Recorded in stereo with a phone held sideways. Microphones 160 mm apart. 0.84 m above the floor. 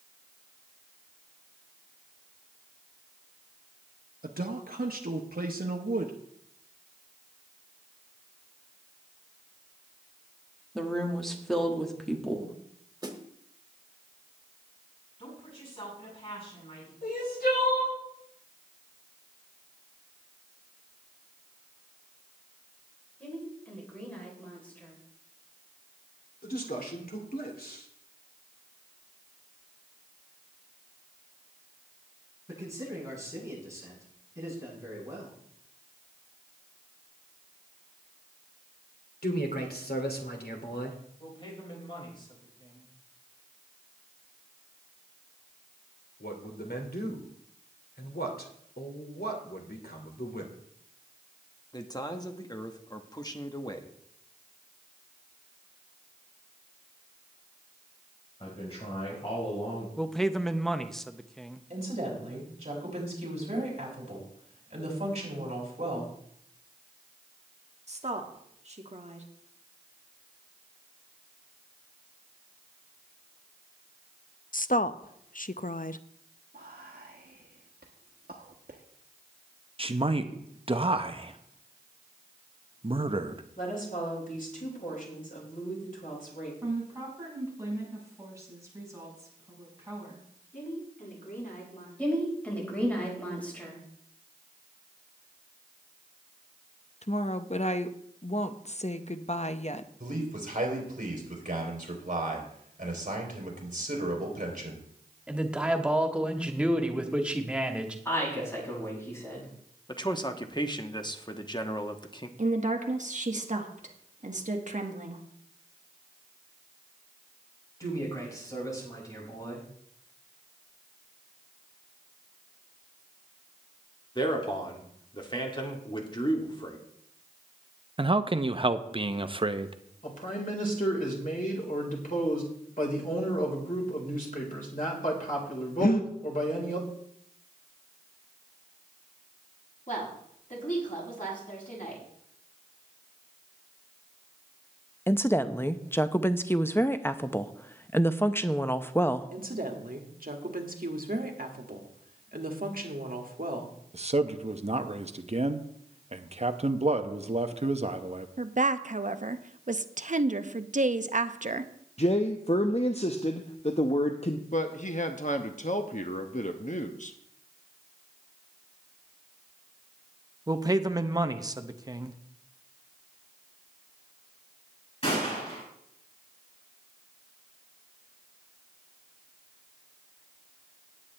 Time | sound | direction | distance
4.2 | a man speaking | 70° right (ahead or behind) | 0.9 m
10.8 | a woman speaking | centre (ahead or behind) | 1.6 m
13.0 | a snare drum | 25° right (ahead or behind) | 1.3 m
15.2 | a woman speaking | 40° left (ahead or behind) | 8 m
17.0 | crying | 80° left | 8 m
23.2 | a woman speaking | 10° left (ahead or behind) | 3.5 m
26.4 | a man speaking | 70° left (ahead or behind) | 3 m
32.5 | a man speaking | 20° right (ahead or behind) | 7.5 m
39.2 | a man speaking | 75° left (ahead or behind) | 2.5 m
41.2 | a man speaking | 30° left (ahead or behind) | 5 m
46.2 | a man speaking | 80° left | 2.5 m
51.7 | a man speaking | 25° left (ahead or behind) | 1.3 m
58.4 | a man speaking | 35° left (ahead or behind) | 4 m
60.0 | a man speaking | 5° left (ahead or behind) | 0.8 m
61.7 | a woman speaking | 45° right (ahead or behind) | 6 m
67.9 | a woman speaking | 45° right (ahead or behind) | 1.8 m
74.5 | a woman speaking | 60° left (ahead or behind) | 0.6 m
76.5 | whispering | 70° right (ahead or behind) | 1.3 m
79.8 | a man speaking | 35° right (ahead or behind) | 0.8 m
83.6 | a woman speaking | 60° left (ahead or behind) | 5.5 m
86.6 | a woman speaking | 20° right (ahead or behind) | 5.5 m
90.5 | a woman speaking | 55° left (ahead or behind) | 8.5 m
92.0 | a woman speaking | 10° left (ahead or behind) | 4.5 m
97.0 | a woman speaking | 45° left (ahead or behind) | 0.7 m
100.0 | a man speaking | 55° right (ahead or behind) | 3.5 m
105.3 | a man speaking | 5° right (ahead or behind) | 1.5 m
108.0 | a woman speaking | 15° left (ahead or behind) | 7.5 m
109.9 | a man speaking | 30° left (ahead or behind) | 1.1 m
112.4 | a woman speaking | 50° right (ahead or behind) | 1.6 m
117.8 | a man speaking | 20° left (ahead or behind) | 5.5 m
124.2 | a man speaking | 30° left (ahead or behind) | 2.5 m
128.0 | a man speaking | 35° right (ahead or behind) | 0.7 m
130.0 | a man speaking | 60° left (ahead or behind) | 4 m
135.8 | breathing | 65° left (ahead or behind) | 1.0 m
139.9 | a woman speaking | 60° left (ahead or behind) | 6.5 m
145.1 | a woman speaking | 15° left (ahead or behind) | 0.6 m
149.3 | a woman speaking | 65° right (ahead or behind) | 1.9 m
153.9 | a man speaking | 40° right (ahead or behind) | 0.8 m
158.4 | a woman speaking | 50° right (ahead or behind) | 0.7 m
162.0 | a man speaking | 40° left (ahead or behind) | 0.7 m
164.5 | a man speaking | 50° left (ahead or behind) | 0.8 m
170.5 | a man speaking | 25° right (ahead or behind) | 0.8 m
175.0 | a gunshot | 40° left (ahead or behind) | 7.5 m